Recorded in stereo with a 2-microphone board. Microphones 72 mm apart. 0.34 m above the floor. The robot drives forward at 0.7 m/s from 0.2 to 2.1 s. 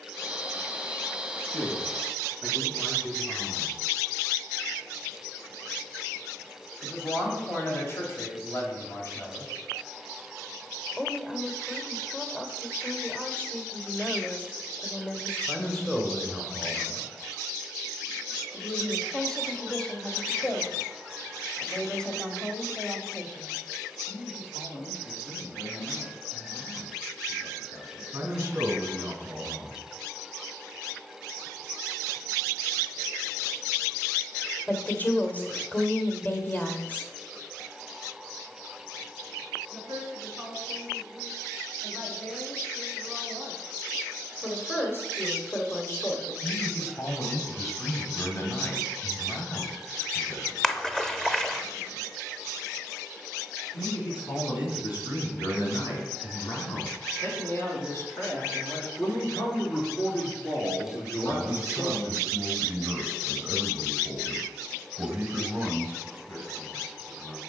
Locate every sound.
1.4 s a man speaking: 20° left (ahead or behind), 4 m; by 3.8 s 15° left (ahead or behind), 4.5 m
6.8 s a man speaking: 35° left (ahead or behind), 1.8 m
11.0 s a woman speaking: 20° left (ahead or behind), 1.0 m
15.5 s a man speaking: 10° left (ahead or behind), 1.8 m
18.5 s a woman speaking: 15° left (ahead or behind), 1.2 m
24.1 s a man speaking: 25° left (ahead or behind), 1.6 m
28.1 s a man speaking: 30° right (ahead or behind), 3.5 m
34.7 s a woman speaking: 25° left (ahead or behind), 1.2 m
39.7 s a woman speaking: 10° left (ahead or behind), 3.5 m
44.4 s a woman speaking: 35° left (ahead or behind), 1.4 m
46.4 s a man speaking: 45° left (ahead or behind), 2 m
50.6 s a splash: 10° left (ahead or behind), 0.5 m
53.7 s a man speaking: 75° left (ahead or behind), 3.5 m
57.2 s a man speaking: 35° left (ahead or behind), 3.5 m
59.0 s a man speaking: 40° left (ahead or behind), 4 m
61.3 s a man speaking: 25° right (ahead or behind), 1.6 m
66.0 s a man speaking: 45° left (ahead or behind), 3 m